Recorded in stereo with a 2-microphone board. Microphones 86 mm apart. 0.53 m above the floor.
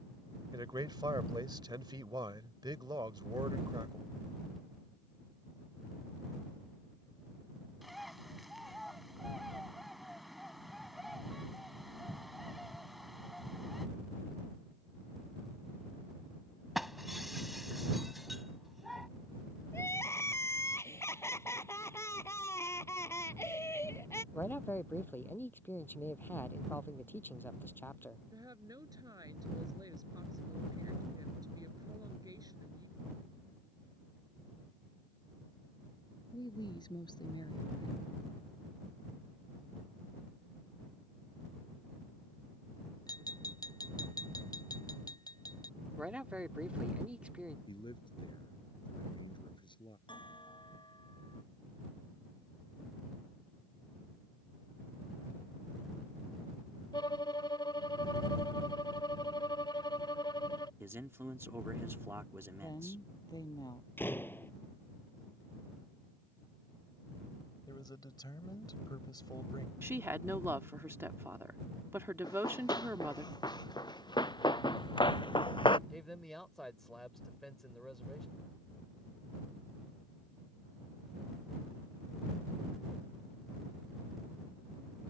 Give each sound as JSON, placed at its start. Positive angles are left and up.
{"t": 0.5, "sound": "a man speaking", "side_deg": -60}
{"t": 7.8, "sound": "a bird", "side_deg": 0}
{"t": 16.8, "sound": "breaking glass", "side_deg": 0}
{"t": 19.7, "sound": "crying", "side_deg": 30}
{"t": 24.3, "sound": "a man speaking", "side_deg": 25}
{"t": 28.3, "sound": "a woman speaking", "side_deg": -50}
{"t": 36.3, "sound": "a woman speaking", "side_deg": 55}
{"t": 43.1, "sound": "tapping", "side_deg": 45}
{"t": 46.0, "sound": "a man speaking", "side_deg": -15}
{"t": 47.7, "sound": "a man speaking", "side_deg": 65}
{"t": 50.1, "sound": "a bell", "side_deg": 65}
{"t": 56.9, "sound": "a violin", "side_deg": 60}
{"t": 60.8, "sound": "a man speaking", "side_deg": -30}
{"t": 62.5, "sound": "a woman speaking", "side_deg": 50}
{"t": 64.0, "sound": "a door slam", "side_deg": 25}
{"t": 67.7, "sound": "a man speaking", "side_deg": 55}
{"t": 69.8, "sound": "a woman speaking", "side_deg": -30}
{"t": 72.2, "sound": "running footsteps", "side_deg": 50}
{"t": 75.9, "sound": "a man speaking", "side_deg": 5}